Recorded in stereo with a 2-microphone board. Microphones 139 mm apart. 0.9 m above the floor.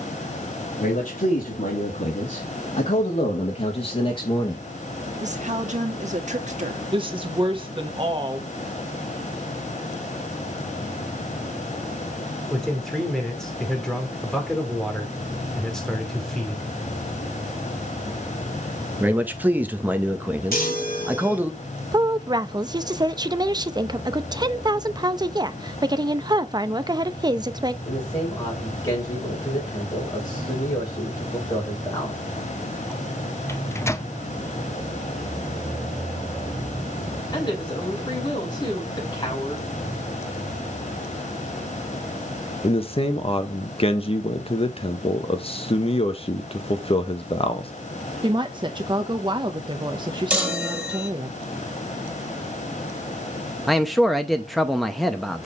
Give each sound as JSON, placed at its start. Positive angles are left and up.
{"t": 0.8, "sound": "a man speaking", "side_deg": 65, "distance_m": 2.5}
{"t": 5.2, "sound": "a woman speaking", "side_deg": -55, "distance_m": 1.4}
{"t": 6.9, "sound": "a woman speaking", "side_deg": -35, "distance_m": 1.3}
{"t": 12.5, "sound": "a man speaking", "side_deg": 5, "distance_m": 2.5}
{"t": 19.0, "sound": "a man speaking", "side_deg": -10, "distance_m": 1.0}
{"t": 20.5, "sound": "a chime", "side_deg": 85, "distance_m": 2.5}
{"t": 21.9, "sound": "a woman speaking", "side_deg": -30, "distance_m": 0.6}
{"t": 27.9, "sound": "a man speaking", "side_deg": 25, "distance_m": 4.0}
{"t": 33.5, "sound": "a microwave", "side_deg": 20, "distance_m": 0.6}
{"t": 37.3, "sound": "a woman speaking", "side_deg": 30, "distance_m": 5.0}
{"t": 42.6, "sound": "a man speaking", "side_deg": 40, "distance_m": 1.0}
{"t": 48.2, "sound": "a woman speaking", "side_deg": -30, "distance_m": 0.7}
{"t": 50.3, "sound": "a chime", "side_deg": -10, "distance_m": 1.7}
{"t": 53.7, "sound": "a man speaking", "side_deg": 0, "distance_m": 0.6}